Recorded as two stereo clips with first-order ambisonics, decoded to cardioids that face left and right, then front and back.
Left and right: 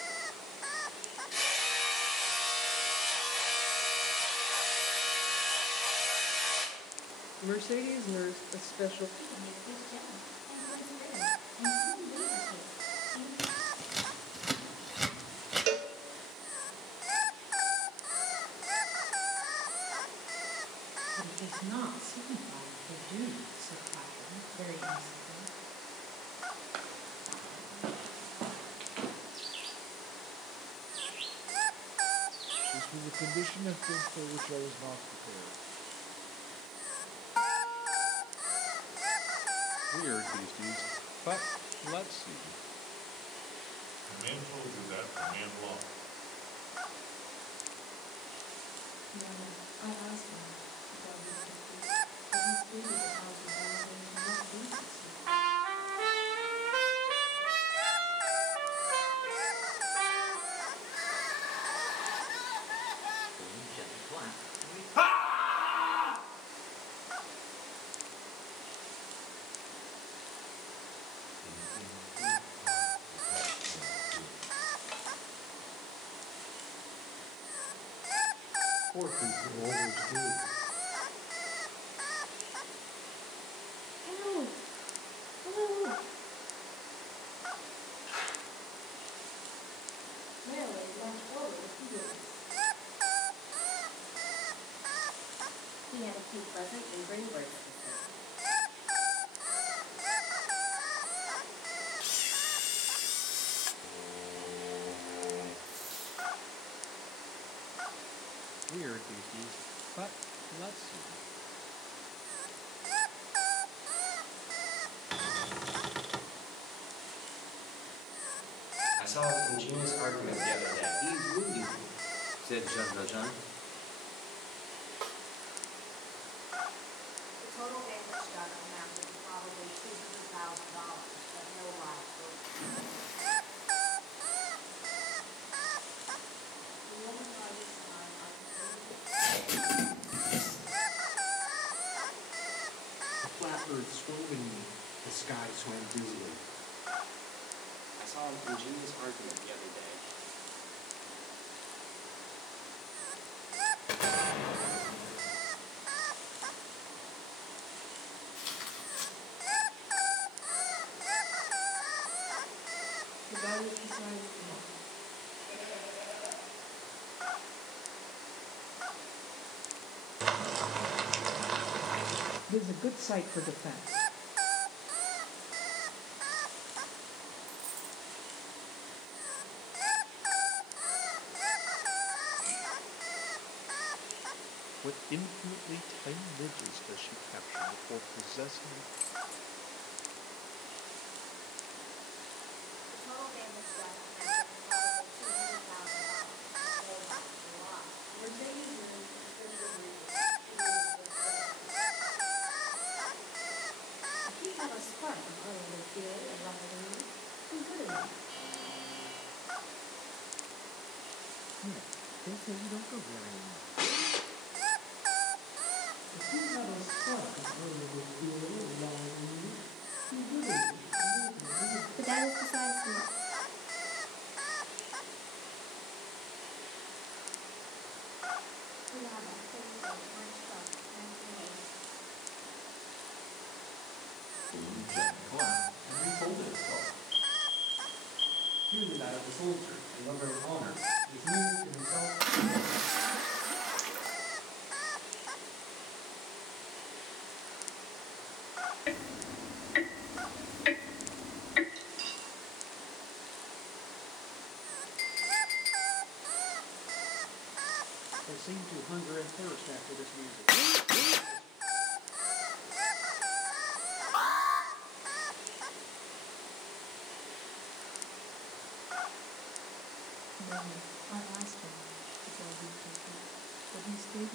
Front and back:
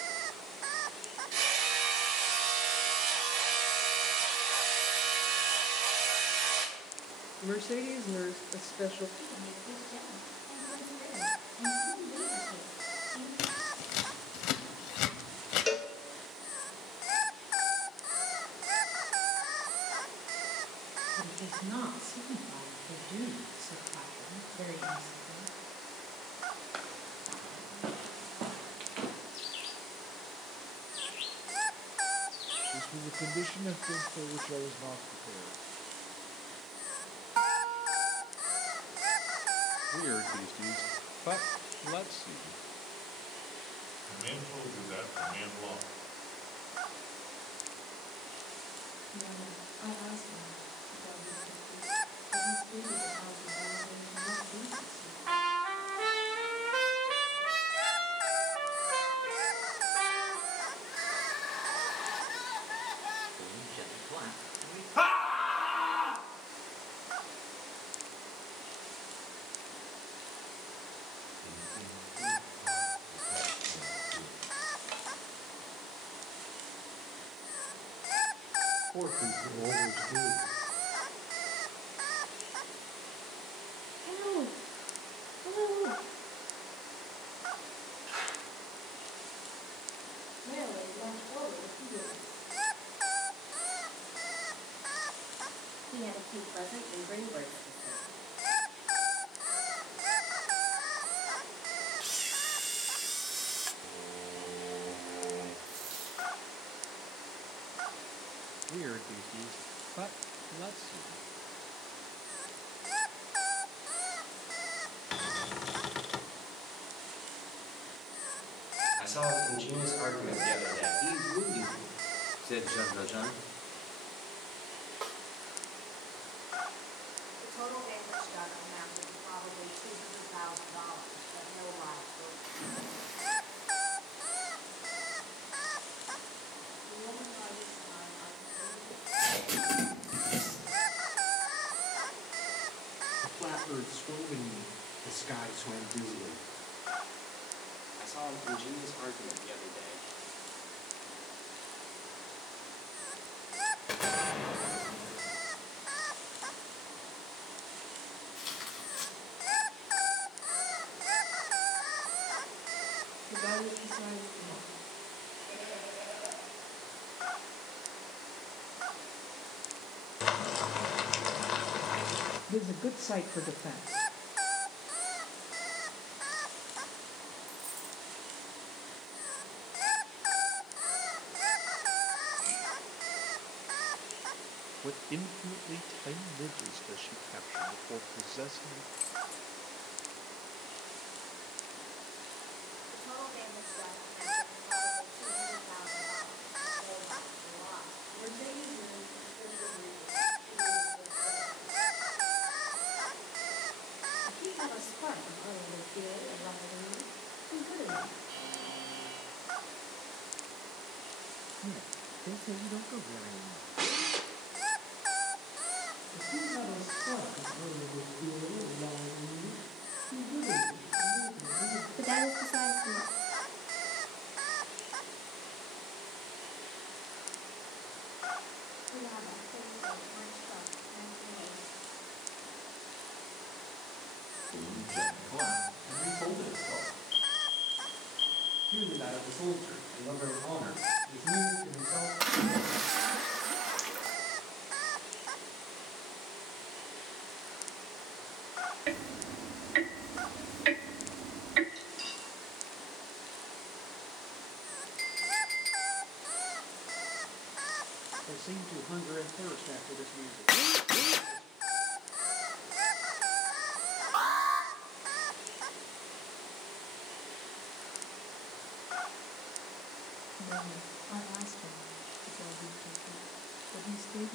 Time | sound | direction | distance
1.3 | hammering | 165° left | 3.5 m
7.4 | a woman speaking | 70° left | 1.2 m
9.2 | a woman speaking | 90° left | 6.5 m
13.4 | scissors | 5° right | 1.2 m
15.7 | a cowbell | 75° right | 1.3 m
21.2 | a woman speaking | 130° right | 5 m
26.7 | footsteps | 115° right | 1.8 m
29.3 | a bird | 20° right | 1.6 m
32.7 | a man speaking | 105° right | 0.6 m
37.4 | a guitar | 160° left | 1.9 m
39.9 | a man speaking | 40° left | 0.6 m
44.1 | a man speaking | 100° right | 4 m
49.1 | a woman speaking | 85° left | 5 m
55.3 | a trumpet | 120° right | 3 m
60.8 | crying | 60° left | 1.5 m
63.4 | a man speaking | 155° left | 2 m
65.0 | a scream | 75° left | 1.3 m
71.4 | a man speaking | 175° right | 7.5 m
73.3 | crushing | 175° left | 1.9 m
78.9 | a man speaking | 145° left | 2 m
84.1 | a woman speaking | straight behind | 2 m
88.1 | a clap | 135° left | 9 m
90.5 | a woman speaking | 75° left | 7 m
95.9 | a woman speaking | 125° left | 2 m
102.0 | a camera shutter | 100° left | 0.5 m
103.8 | singing | 130° left | 0.6 m
105.7 | a dropped coin | 175° right | 4.5 m
108.7 | a man speaking | 175° right | 0.6 m
115.1 | a cupboard door | 20° right | 0.5 m
119.0 | a man speaking | 95° left | 9.5 m
121.0 | a man speaking | 50° left | 2.5 m
125.0 | a snare drum | 120° right | 1.3 m
127.4 | a woman speaking | 170° right | 3.5 m
132.4 | a splash | 110° left | 3.5 m
136.9 | a woman speaking | 100° left | 7.5 m
138.9 | tape being pulled | 125° left | 4.5 m
143.2 | a man speaking | 80° left | 2.5 m
148.0 | a man speaking | 75° right | 2 m
153.9 | an explosion | 75° left | 1.6 m
158.3 | tearing paper | 70° left | 5 m
163.3 | a woman speaking | straight behind | 8 m
165.5 | laughter | 135° left | 9 m
170.2 | frying | 40° right | 0.7 m
172.5 | a man speaking | 60° left | 0.9 m
177.5 | a dropped coin | 110° right | 5.5 m
182.3 | a crack | 175° left | 7.5 m
184.8 | a man speaking | 110° left | 0.6 m
188.9 | keys jangling | 40° left | 1.5 m
192.9 | a woman speaking | 150° right | 4 m
198.1 | a woman speaking | 120° left | 8.5 m
204.2 | a woman speaking | 25° left | 3 m
208.3 | a buzzer | 175° left | 7.5 m
211.6 | a man speaking | 170° left | 0.8 m
213.8 | a drill | 120° left | 1.6 m
216.1 | a woman speaking | 95° left | 8 m
222.0 | a woman speaking | 125° right | 2 m
228.9 | a woman speaking | 15° right | 2.5 m
234.5 | a man speaking | 80° left | 7 m
237.1 | a fire alarm | 10° left | 1.9 m
238.7 | a man speaking | 110° right | 5 m
242.2 | a splash | 125° right | 1.5 m
248.9 | ticking | 140° left | 1.0 m
251.8 | cutlery clinking | 95° right | 1.3 m
255.0 | a clink | 95° left | 8.5 m
258.3 | a man speaking | 100° left | 0.9 m
260.5 | a drill | 55° left | 0.5 m
264.1 | an alarm | 140° left | 3 m
270.4 | a woman speaking | 40° right | 1.3 m